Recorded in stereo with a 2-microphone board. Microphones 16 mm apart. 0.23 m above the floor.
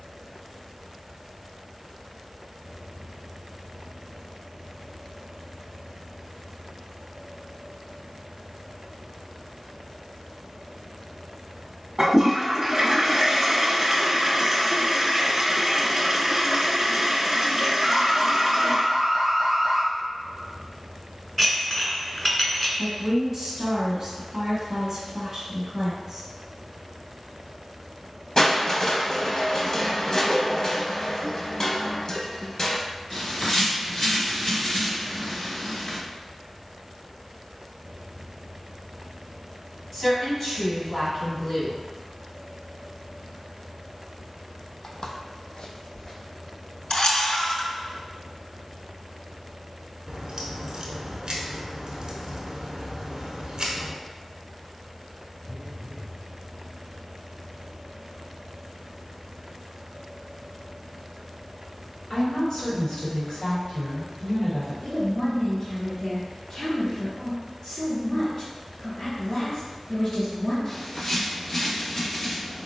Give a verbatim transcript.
Like winged stars, the fireflies flash and glance. Certain true black and blue. I am not certain as to the exact year, unit of it. We had one encounter there, counted for, oh, so much. Oh, at last, there was just one.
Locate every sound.
12.0 s a toilet flushing: 35° right (ahead or behind), 0.7 m
17.8 s an alarm: 35° right (ahead or behind), 0.8 m
21.4 s dishes clattering: centre (ahead or behind), 1.2 m
22.8 s a woman speaking: 35° right (ahead or behind), 1.1 m
28.4 s crushing: 35° left (ahead or behind), 0.6 m
33.1 s a bird: 45° left (ahead or behind), 1.5 m
39.9 s a woman speaking: 25° left (ahead or behind), 1.6 m
44.8 s footsteps: 40° left (ahead or behind), 0.5 m; by 46.2 s 55° left (ahead or behind), 0.9 m
46.9 s a camera shutter: 70° left (ahead or behind), 0.5 m
50.1 s a crack: 45° right (ahead or behind), 0.8 m
55.5 s a phone buzzing: 20° left (ahead or behind), 0.6 m
62.1 s a woman speaking: 45° left (ahead or behind), 1.9 m
64.8 s a woman speaking: 40° left (ahead or behind), 1.8 m
70.7 s a bird: 55° left (ahead or behind), 1.4 m